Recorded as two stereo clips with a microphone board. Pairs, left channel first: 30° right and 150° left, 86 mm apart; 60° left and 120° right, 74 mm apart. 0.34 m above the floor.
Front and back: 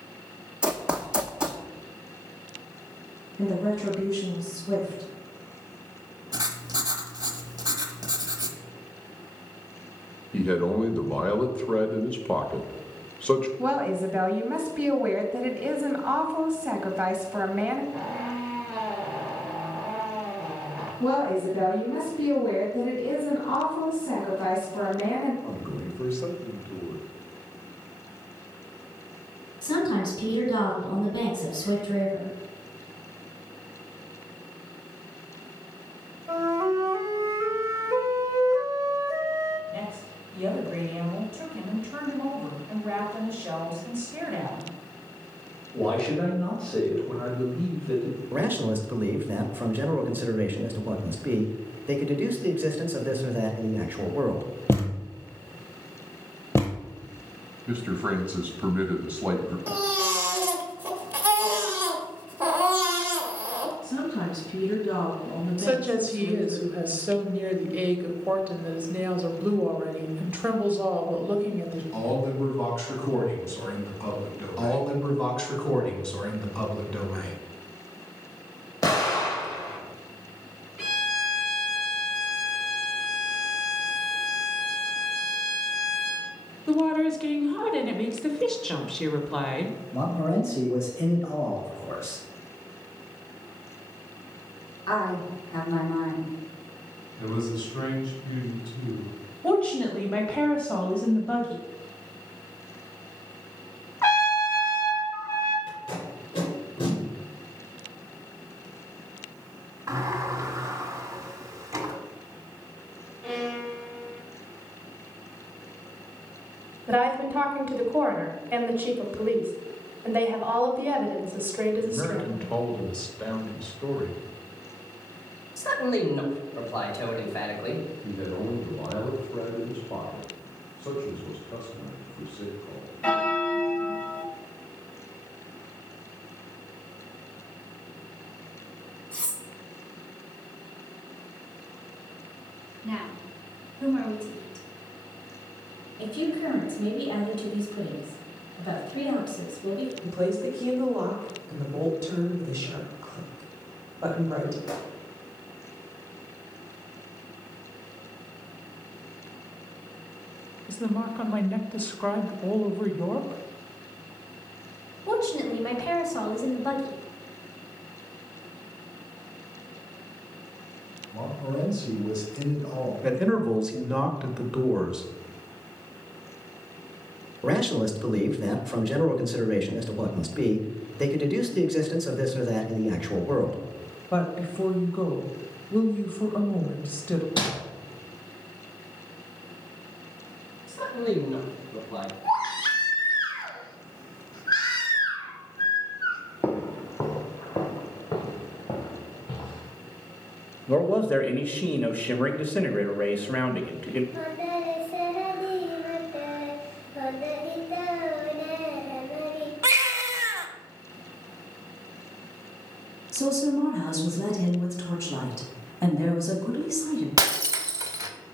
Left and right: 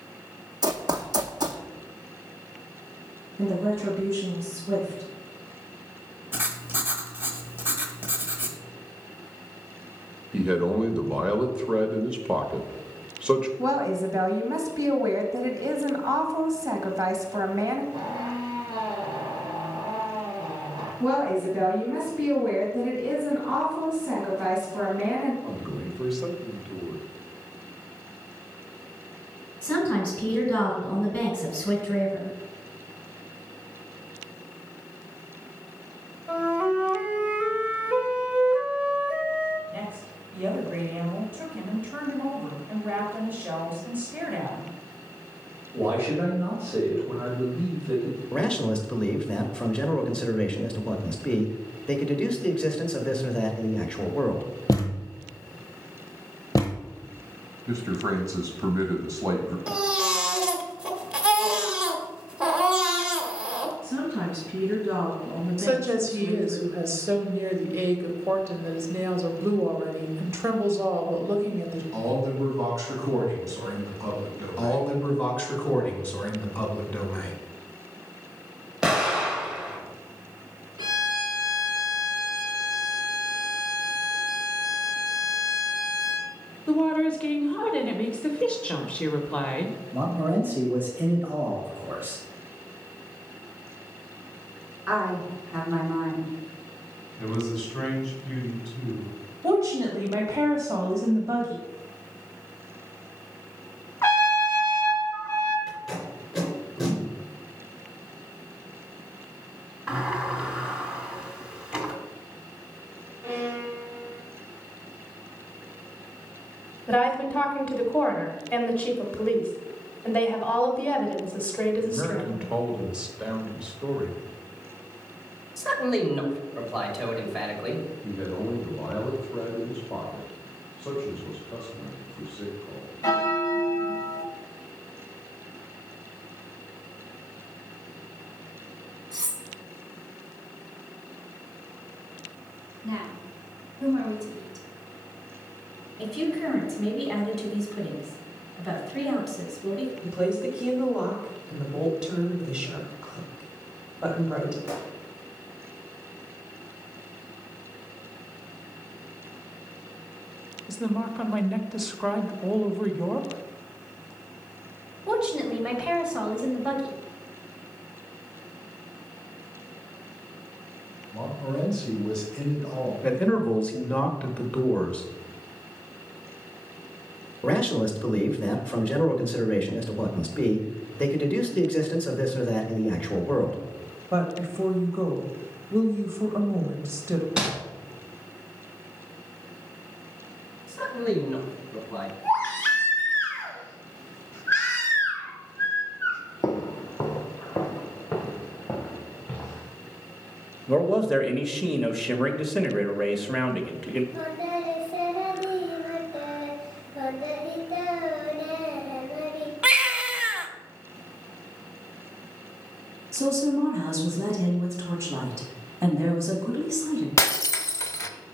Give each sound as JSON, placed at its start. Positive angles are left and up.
{"t": 0.6, "sound": "running footsteps", "azimuth_deg": -130, "distance_m": 0.8}
{"t": 3.4, "sound": "a woman speaking", "azimuth_deg": -65, "distance_m": 3.5}
{"t": 6.3, "sound": "writing", "azimuth_deg": 180, "distance_m": 0.9}
{"t": 10.3, "sound": "a man speaking", "azimuth_deg": -75, "distance_m": 0.8}
{"t": 13.6, "sound": "a woman speaking", "azimuth_deg": -130, "distance_m": 1.8}
{"t": 17.9, "sound": "a squeak", "azimuth_deg": -110, "distance_m": 2.5}
{"t": 21.0, "sound": "a woman speaking", "azimuth_deg": -55, "distance_m": 2.5}
{"t": 25.4, "sound": "a man speaking", "azimuth_deg": -35, "distance_m": 1.0}
{"t": 29.6, "sound": "a woman speaking", "azimuth_deg": -10, "distance_m": 3.0}
{"t": 36.3, "sound": "a flute", "azimuth_deg": 175, "distance_m": 0.7}
{"t": 39.7, "sound": "a woman speaking", "azimuth_deg": -160, "distance_m": 1.5}
{"t": 45.7, "sound": "a man speaking", "azimuth_deg": -100, "distance_m": 1.7}
{"t": 48.3, "sound": "a man speaking", "azimuth_deg": 120, "distance_m": 0.9}
{"t": 54.7, "sound": "a thud", "azimuth_deg": 25, "distance_m": 0.8}
{"t": 57.7, "sound": "a man speaking", "azimuth_deg": -140, "distance_m": 1.5}
{"t": 59.7, "sound": "a baby crying", "azimuth_deg": 175, "distance_m": 1.1}
{"t": 63.8, "sound": "a woman speaking", "azimuth_deg": -65, "distance_m": 3.0}
{"t": 65.6, "sound": "a woman speaking", "azimuth_deg": -150, "distance_m": 1.1}
{"t": 71.9, "sound": "a man speaking", "azimuth_deg": -85, "distance_m": 3.0}
{"t": 74.6, "sound": "a man speaking", "azimuth_deg": 35, "distance_m": 1.6}
{"t": 78.8, "sound": "an explosion", "azimuth_deg": -45, "distance_m": 1.5}
{"t": 80.8, "sound": "a violin", "azimuth_deg": -115, "distance_m": 3.0}
{"t": 86.7, "sound": "a woman speaking", "azimuth_deg": 40, "distance_m": 0.8}
{"t": 89.9, "sound": "a man speaking", "azimuth_deg": -70, "distance_m": 1.2}
{"t": 94.9, "sound": "a woman speaking", "azimuth_deg": -45, "distance_m": 3.0}
{"t": 97.2, "sound": "a man speaking", "azimuth_deg": -20, "distance_m": 3.0}
{"t": 99.4, "sound": "a woman speaking", "azimuth_deg": -100, "distance_m": 1.4}
{"t": 104.0, "sound": "a trumpet", "azimuth_deg": 15, "distance_m": 1.0}
{"t": 105.7, "sound": "tape being pulled", "azimuth_deg": -30, "distance_m": 3.0}
{"t": 109.9, "sound": "a sliding door", "azimuth_deg": 170, "distance_m": 1.2}
{"t": 113.2, "sound": "a violin", "azimuth_deg": -115, "distance_m": 1.5}
{"t": 116.9, "sound": "a woman speaking", "azimuth_deg": 110, "distance_m": 1.3}
{"t": 121.8, "sound": "a man speaking", "azimuth_deg": -75, "distance_m": 1.2}
{"t": 125.6, "sound": "a man speaking", "azimuth_deg": -30, "distance_m": 1.6}
{"t": 128.0, "sound": "a man speaking", "azimuth_deg": -15, "distance_m": 2.0}
{"t": 133.0, "sound": "a bell", "azimuth_deg": 40, "distance_m": 1.0}
{"t": 139.1, "sound": "cutlery clinking", "azimuth_deg": -105, "distance_m": 2.0}
{"t": 142.8, "sound": "a woman speaking", "azimuth_deg": -110, "distance_m": 3.0}
{"t": 146.0, "sound": "a woman speaking", "azimuth_deg": -30, "distance_m": 2.5}
{"t": 150.0, "sound": "a woman speaking", "azimuth_deg": 175, "distance_m": 1.4}
{"t": 154.7, "sound": "a gunshot", "azimuth_deg": -65, "distance_m": 3.5}
{"t": 160.7, "sound": "a woman speaking", "azimuth_deg": -30, "distance_m": 0.8}
{"t": 165.1, "sound": "a woman speaking", "azimuth_deg": -45, "distance_m": 1.6}
{"t": 171.1, "sound": "a man speaking", "azimuth_deg": -15, "distance_m": 1.8}
{"t": 173.0, "sound": "a man speaking", "azimuth_deg": 85, "distance_m": 0.8}
{"t": 177.4, "sound": "a man speaking", "azimuth_deg": 65, "distance_m": 0.9}
{"t": 184.1, "sound": "a woman speaking", "azimuth_deg": -90, "distance_m": 1.3}
{"t": 187.4, "sound": "crumpling", "azimuth_deg": -40, "distance_m": 1.7}
{"t": 190.7, "sound": "a man speaking", "azimuth_deg": -5, "distance_m": 2.0}
{"t": 192.2, "sound": "a baby crying", "azimuth_deg": -5, "distance_m": 2.5}
{"t": 196.4, "sound": "footsteps", "azimuth_deg": 30, "distance_m": 0.6}
{"t": 200.7, "sound": "a man speaking", "azimuth_deg": -30, "distance_m": 0.8}
{"t": 204.1, "sound": "singing", "azimuth_deg": -100, "distance_m": 3.0}
{"t": 209.6, "sound": "a baby crying", "azimuth_deg": 175, "distance_m": 0.7}
{"t": 213.1, "sound": "a woman speaking", "azimuth_deg": -80, "distance_m": 2.5}
{"t": 217.2, "sound": "breaking glass", "azimuth_deg": 105, "distance_m": 0.6}